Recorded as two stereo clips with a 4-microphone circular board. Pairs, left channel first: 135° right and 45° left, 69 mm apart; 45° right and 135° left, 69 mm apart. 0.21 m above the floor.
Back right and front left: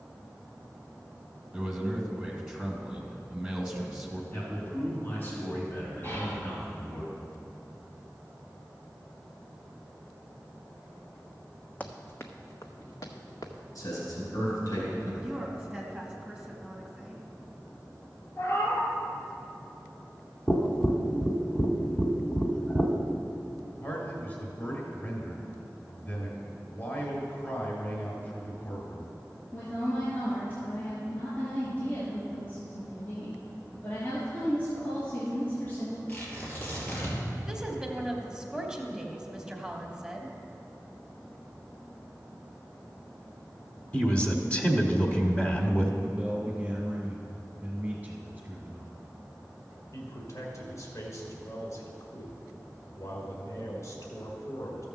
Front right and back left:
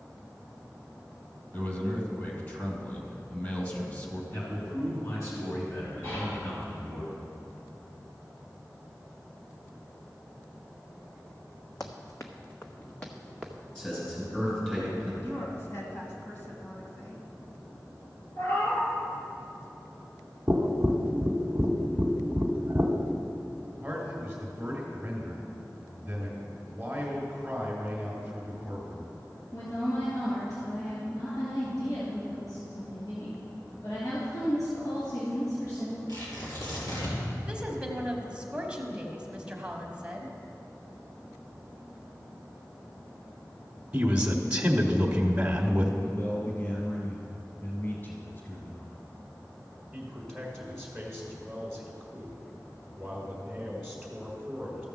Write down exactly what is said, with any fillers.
There was an earthquake trembling, a maelstrom swirling. That will prove my story better than any knock on wood. It says it's an earth-type thing. You are a steadfast person, not a thing. Hardly was the verdict rendered, then a wild cry rang out through the courtroom. With all my heart, I have not an idea who this may be, but I have funds for all students for simple. This has been one of the scorching days, Mister Holland said. He was a timid-looking man with... The bell began ringing, and meeting was driven on. He protected his face as well as he could, while the nails tore furrowed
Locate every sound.
1.5 s a man speaking: 25° right, 1.8 m
4.3 s a man speaking: 80° right, 3 m
6.0 s whispering: 80° right, 3.5 m
11.8 s running footsteps: 70° right, 0.9 m; by 13.5 s 130° right, 1.3 m
13.8 s a man speaking: 125° right, 3.5 m
15.2 s a woman speaking: 30° right, 2 m
18.4 s a cat meowing: 90° right, 1.9 m
20.5 s tapping: 165° left, 0.9 m
23.8 s a man speaking: 165° right, 1.3 m
29.5 s a woman speaking: 75° right, 2.5 m
36.1 s tearing paper: 70° right, 3.5 m
37.5 s a woman speaking: 100° left, 1.0 m
43.9 s a man speaking: 175° right, 1.0 m
46.0 s a man speaking: 5° right, 1.7 m
49.9 s a man speaking: 135° right, 1.7 m